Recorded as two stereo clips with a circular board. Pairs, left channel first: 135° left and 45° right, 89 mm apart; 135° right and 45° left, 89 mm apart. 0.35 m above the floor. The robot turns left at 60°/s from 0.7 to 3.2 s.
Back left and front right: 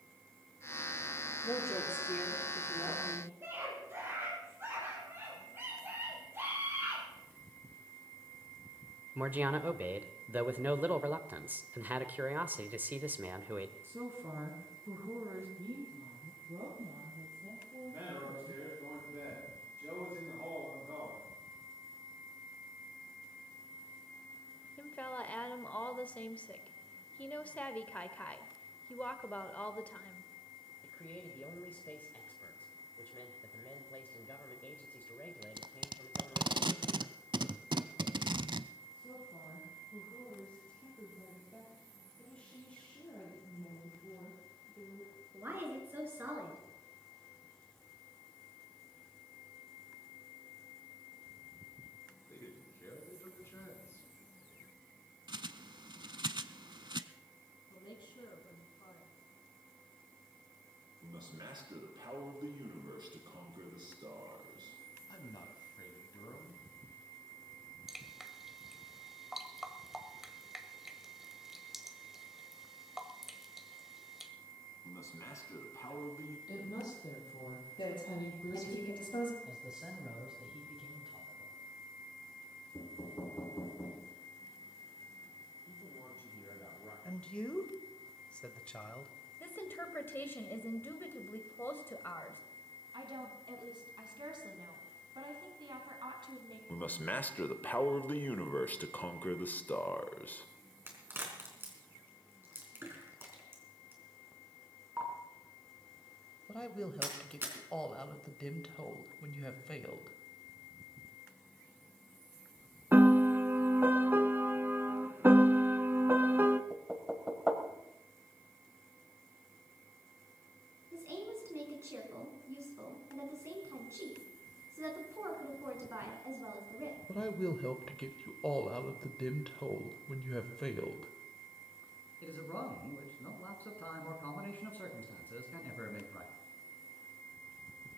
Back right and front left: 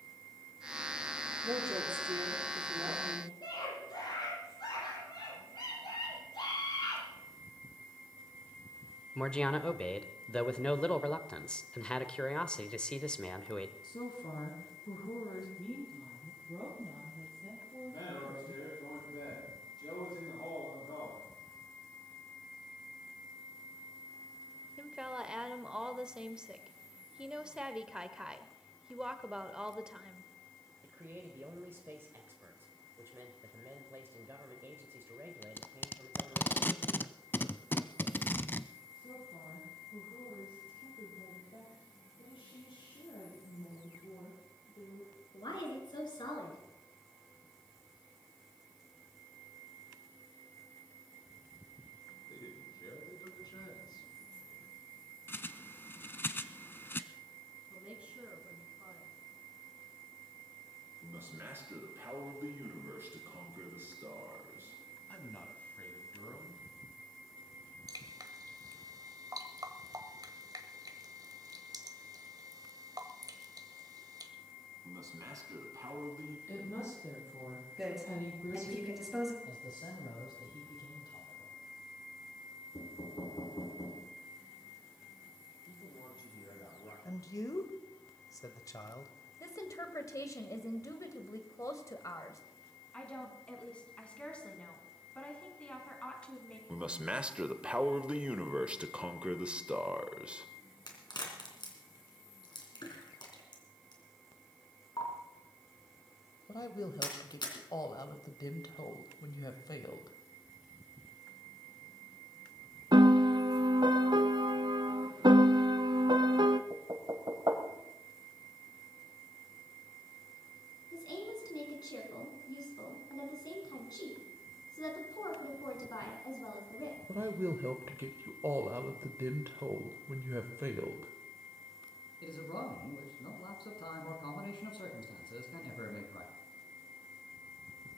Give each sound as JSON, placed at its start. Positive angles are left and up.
{"t": 1.4, "sound": "a woman speaking", "azimuth_deg": 95, "distance_m": 6.5}
{"t": 3.4, "sound": "a scream", "azimuth_deg": -105, "distance_m": 10.0}
{"t": 9.2, "sound": "a man speaking", "azimuth_deg": -70, "distance_m": 0.8}
{"t": 13.8, "sound": "a woman speaking", "azimuth_deg": -105, "distance_m": 4.0}
{"t": 15.6, "sound": "a woman speaking", "azimuth_deg": -60, "distance_m": 5.0}
{"t": 17.9, "sound": "a man speaking", "azimuth_deg": -110, "distance_m": 8.0}
{"t": 24.8, "sound": "a woman speaking", "azimuth_deg": 100, "distance_m": 0.9}
{"t": 30.8, "sound": "a man speaking", "azimuth_deg": 80, "distance_m": 1.4}
{"t": 35.4, "sound": "tape being pulled", "azimuth_deg": -70, "distance_m": 0.5}
{"t": 38.9, "sound": "a woman speaking", "azimuth_deg": -150, "distance_m": 7.5}
{"t": 45.3, "sound": "a woman speaking", "azimuth_deg": -105, "distance_m": 4.5}
{"t": 52.3, "sound": "a man speaking", "azimuth_deg": -170, "distance_m": 4.0}
{"t": 55.3, "sound": "a bird", "azimuth_deg": -70, "distance_m": 0.6}
{"t": 57.7, "sound": "a woman speaking", "azimuth_deg": 120, "distance_m": 3.5}
{"t": 61.0, "sound": "a man speaking", "azimuth_deg": -20, "distance_m": 5.0}
{"t": 65.1, "sound": "a man speaking", "azimuth_deg": 155, "distance_m": 2.5}
{"t": 67.9, "sound": "dripping", "azimuth_deg": 40, "distance_m": 1.2}
{"t": 74.8, "sound": "a man speaking", "azimuth_deg": 85, "distance_m": 3.5}
{"t": 76.5, "sound": "a woman speaking", "azimuth_deg": 170, "distance_m": 6.0}
{"t": 77.8, "sound": "a woman speaking", "azimuth_deg": 130, "distance_m": 7.0}
{"t": 79.5, "sound": "a man speaking", "azimuth_deg": -125, "distance_m": 2.5}
{"t": 82.7, "sound": "knocking", "azimuth_deg": -165, "distance_m": 2.5}
{"t": 85.7, "sound": "a man speaking", "azimuth_deg": -165, "distance_m": 7.5}
{"t": 87.0, "sound": "a man speaking", "azimuth_deg": -155, "distance_m": 1.1}
{"t": 89.4, "sound": "a woman speaking", "azimuth_deg": -170, "distance_m": 1.7}
{"t": 92.9, "sound": "a woman speaking", "azimuth_deg": -60, "distance_m": 3.5}
{"t": 96.7, "sound": "a man speaking", "azimuth_deg": 100, "distance_m": 0.8}
{"t": 100.9, "sound": "a crack", "azimuth_deg": -105, "distance_m": 3.0}
{"t": 106.5, "sound": "a woman speaking", "azimuth_deg": -145, "distance_m": 1.3}
{"t": 112.9, "sound": "a piano", "azimuth_deg": 20, "distance_m": 0.7}
{"t": 116.7, "sound": "knocking", "azimuth_deg": 35, "distance_m": 1.7}
{"t": 120.9, "sound": "a woman speaking", "azimuth_deg": -100, "distance_m": 4.0}
{"t": 127.1, "sound": "a woman speaking", "azimuth_deg": 60, "distance_m": 1.0}
{"t": 132.2, "sound": "a man speaking", "azimuth_deg": -155, "distance_m": 3.0}